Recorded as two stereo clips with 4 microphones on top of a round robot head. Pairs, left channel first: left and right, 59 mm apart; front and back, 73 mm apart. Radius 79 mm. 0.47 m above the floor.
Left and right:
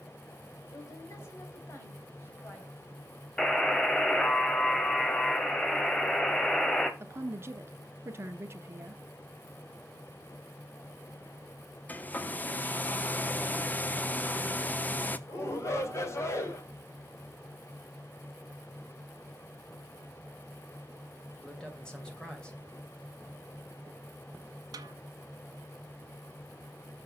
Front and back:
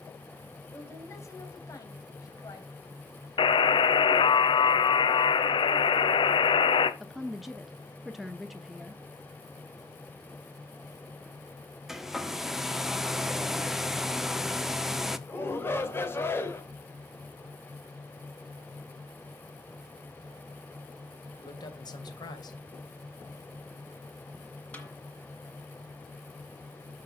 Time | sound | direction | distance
0.7 | a woman speaking | 55° left | 2.5 m
3.4 | a buzzer | 10° left | 0.7 m
7.0 | a woman speaking | 95° right | 0.9 m
11.9 | a hair dryer | 95° left | 1.0 m
15.3 | a shout | 55° left | 1.9 m
21.4 | a man speaking | 15° left | 2.5 m
24.7 | a snare drum | 75° right | 1.3 m